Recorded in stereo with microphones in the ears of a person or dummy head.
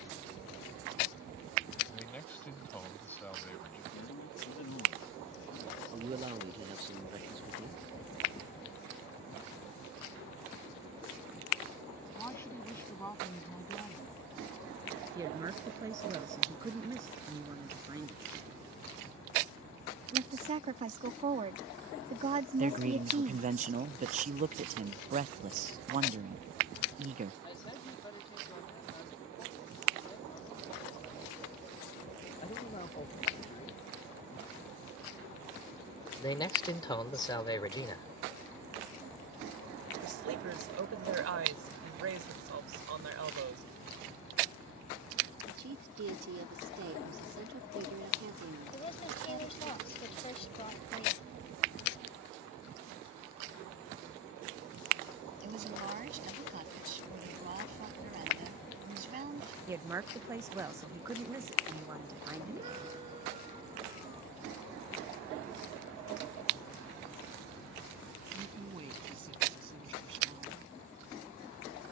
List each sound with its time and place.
1.9 s a man speaking: 10° left (ahead or behind)
3.9 s a man speaking: 90° left
5.9 s a man speaking: 25° right (ahead or behind)
12.1 s a woman speaking: 20° left (ahead or behind)
15.2 s a woman speaking: 20° right (ahead or behind)
20.1 s a woman speaking: 35° right (ahead or behind)
22.6 s a man speaking: 40° right (ahead or behind)
27.4 s a woman speaking: 30° left (ahead or behind)
32.4 s a man speaking: 40° left (ahead or behind)
36.2 s a man speaking: 25° left (ahead or behind)
40.0 s a woman speaking: 85° right
45.5 s a woman speaking: 60° right (ahead or behind)
48.7 s a woman speaking: 35° left (ahead or behind)
55.4 s a woman speaking: 45° right (ahead or behind)
59.7 s a woman speaking: 15° right (ahead or behind)
62.4 s a scream: 25° right (ahead or behind)
68.3 s a woman speaking: 30° right (ahead or behind)